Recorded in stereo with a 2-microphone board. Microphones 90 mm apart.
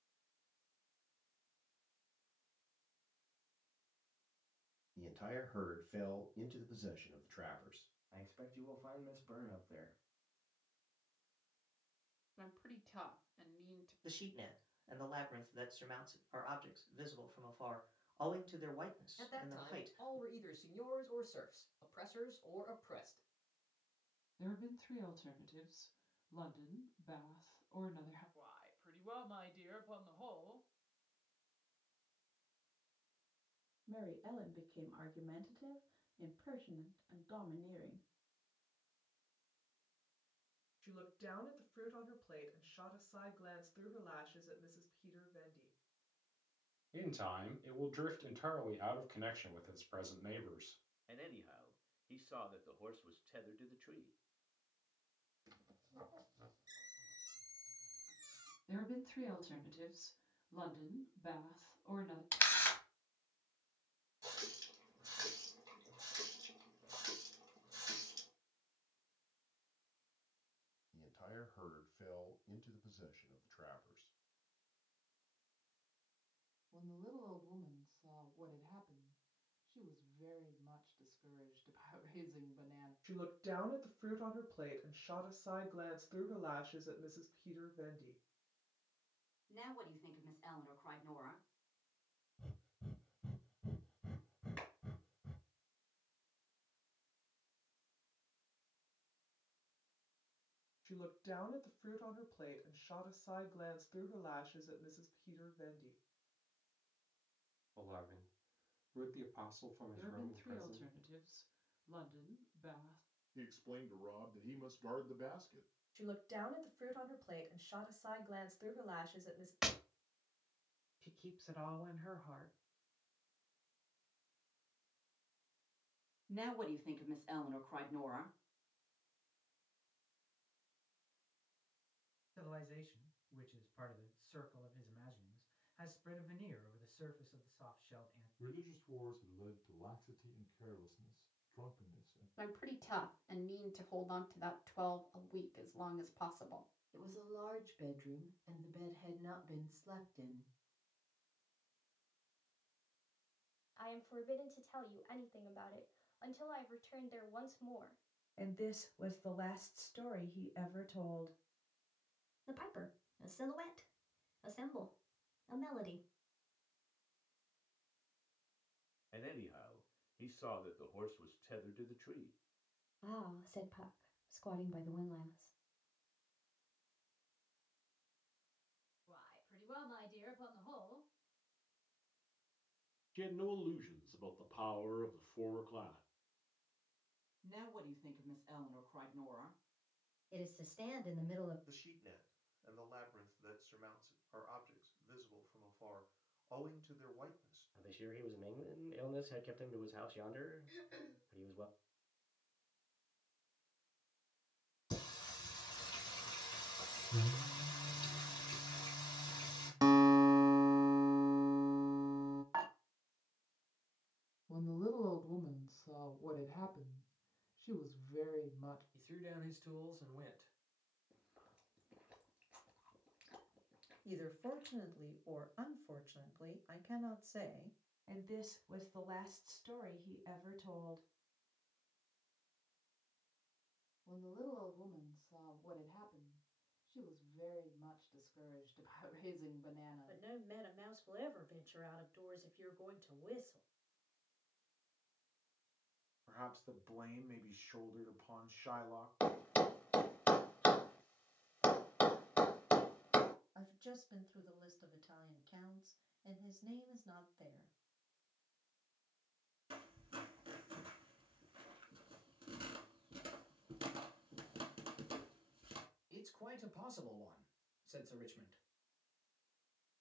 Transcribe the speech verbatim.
The entire herd fell into the possession of the trappers. I'm pretty tough and mean to. The sheep net and the labyrinth that surmounts it are objects visible from afar, owing to their whiteness At that and their time, height. all were either seigneurs or serfs, oppressors or oppressed. There have been three alternatives: London, Bath, or another house. Why, pretty well, my dear, upon the whole. Mary Ellen became argumentative, impertinent, and domineering. She looked down at the fruit on her plate and shot a side glance through her lashes at Missus Peter Vendy. In time, it will drift entirely out of connection with its present neighbors. And anyhow, he saw that the horse was tethered to the tree. There have been three alternatives: London, Bath, or another. The entire herd fell into the possession of the trappers. When the little old woman saw what had happened, she was very much discouraged about raising bananas. She looked down at the fruit on her plate and shot a side glance through her lashes at Missus Peter Vendy. Now what do you think of Miss Eleanor? Cried Nora. She looked down at the fruit on her plate and shot a side glance through her lashes at Missus Peter Vendy. eleven. Wrote the apostle from his Roman prison. There have been three alternatives: London, Bath. He explained to Rob that he must guard the basket. She looked down at the fruit on her plate and shot a side glance through her lashes at Miss She keeps it all in her heart. Now what do you think of Miss Eleanor? Cried Nora. Civilization, which is part of the circle of his imaginings, has spread a veneer over the surface of the soft-shelled ant. Religious wars have led to laxity and carelessness, drunkenness, and... I'm pretty tough and mean to hold on to that twelve a week as long as possible. It was a large bedroom, and the bed had not been slept in. I am forbidden to tell you anything about it until I have returned there once more. And this was the last story he ever told. The piper, a silhouette, a symbol, a melody. And anyhow, he saw that the horse was tethered to the tree. Ah, said Puck, squatting by the windlass. Why, pretty well, my dear, upon the whole. She had no illusions about the power of the former class. Now what do you think of Miss Eleanor? Cried Nora. It is to stand in the middle of the sheep net and the labyrinth that surmounts it are objects visible from afar, owing to their whiteness. Are they sure he was in England? Illness had kept him to his house yonder, but he was well. When the little old woman saw what had happened, she was very much... He threw down his tools and went. Either fortunately or unfortunately, I cannot say. And this was the last story he ever told. When the little old woman saw what had happened, she was very much discouraged about raising bananas. But no Madam Mouse will ever venture out of doors if you're going to whistle. Perhaps the blame may be shouldered upon Shylock. I've just been through the list of Italian counts, and his name is not there. It's quite a possible one, said Sir Richmond.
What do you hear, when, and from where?
5.0 s a man speaking: 10° right (ahead or behind), 1.6 m
8.1 s a man speaking: 30° right (ahead or behind), 1.9 m
12.4 s a woman speaking: centre (ahead or behind), 1.0 m
14.0 s a man speaking: 60° right (ahead or behind), 2.0 m
19.2 s a man speaking: 40° left (ahead or behind), 1.4 m
24.4 s a woman speaking: 40° left (ahead or behind), 2 m
28.4 s a woman speaking: 10° right (ahead or behind), 1.4 m
33.9 s a woman speaking: 55° right (ahead or behind), 2 m
40.8 s a woman speaking: 5° left (ahead or behind), 2.5 m
46.9 s a man speaking: 45° right (ahead or behind), 1.8 m
51.1 s a man speaking: 15° right (ahead or behind), 1.0 m
55.5 s a squeak: 45° right (ahead or behind), 0.5 m
58.7 s a woman speaking: 15° left (ahead or behind), 2.5 m
62.3 s a camera shutter: 25° left (ahead or behind), 0.8 m
64.2 s a running tap: 45° right (ahead or behind), 1.7 m
70.9 s a man speaking: 45° left (ahead or behind), 1.3 m
76.7 s a woman speaking: 55° right (ahead or behind), 1.5 m
83.0 s a woman speaking: 40° right (ahead or behind), 1.5 m
89.5 s a woman speaking: 30° left (ahead or behind), 2.5 m
92.4 s breathing: 5° left (ahead or behind), 0.5 m
94.6 s a clap: 10° left (ahead or behind), 3 m
100.8 s a woman speaking: 40° left (ahead or behind), 2 m
107.8 s a man speaking: 30° right (ahead or behind), 1.7 m
110.0 s a woman speaking: 25° right (ahead or behind), 1.7 m
113.3 s a man speaking: 45° right (ahead or behind), 1.7 m
116.0 s a woman speaking: 40° right (ahead or behind), 1.6 m
119.6 s tapping: 5° right (ahead or behind), 0.8 m
121.0 s a woman speaking: 15° right (ahead or behind), 1.2 m
126.3 s a woman speaking: 15° right (ahead or behind), 1.9 m
132.4 s a man speaking: 10° left (ahead or behind), 3 m
138.4 s a man speaking: 50° left (ahead or behind), 2.5 m
142.4 s a woman speaking: 35° left (ahead or behind), 1.7 m
146.9 s a woman speaking: 35° right (ahead or behind), 1.5 m
153.8 s a woman speaking: 35° left (ahead or behind), 1.4 m
158.4 s a woman speaking: 30° left (ahead or behind), 1.8 m
162.5 s a woman speaking: 10° left (ahead or behind), 1.2 m
169.1 s a man speaking: 30° left (ahead or behind), 1.1 m
173.0 s a woman speaking: 20° left (ahead or behind), 0.9 m
179.1 s a woman speaking: 45° left (ahead or behind), 2.5 m
183.2 s a man speaking: 15° left (ahead or behind), 2.0 m
187.4 s a woman speaking: 50° right (ahead or behind), 2.5 m
190.3 s a woman speaking: 15° right (ahead or behind), 1.3 m
191.7 s a man speaking: 40° right (ahead or behind), 1.5 m
197.8 s a man speaking: 15° right (ahead or behind), 0.9 m
200.7 s throat clearing: 15° left (ahead or behind), 3 m
204.9 s singing: 50° left (ahead or behind), 2 m
209.8 s a guitar: 45° right (ahead or behind), 0.5 m
212.5 s dishes clattering: 45° right (ahead or behind), 1.2 m
214.5 s a woman speaking: 35° left (ahead or behind), 1.2 m
218.9 s a man speaking: 30° right (ahead or behind), 1.2 m
221.1 s chewing: 15° right (ahead or behind), 2 m
224.1 s a woman speaking: 30° right (ahead or behind), 1.1 m
228.1 s a woman speaking: 50° right (ahead or behind), 2 m
234.1 s a woman speaking: 40° left (ahead or behind), 2.5 m
240.1 s a woman speaking: 30° right (ahead or behind), 1.0 m
246.3 s a man speaking: 25° right (ahead or behind), 1.5 m
249.2 s a thud: 20° left (ahead or behind), 0.6 m
253.6 s a woman speaking: 55° right (ahead or behind), 1.7 m
259.7 s a squeak: 85° right, 0.8 m
266.1 s a man speaking: 40° right (ahead or behind), 1.6 m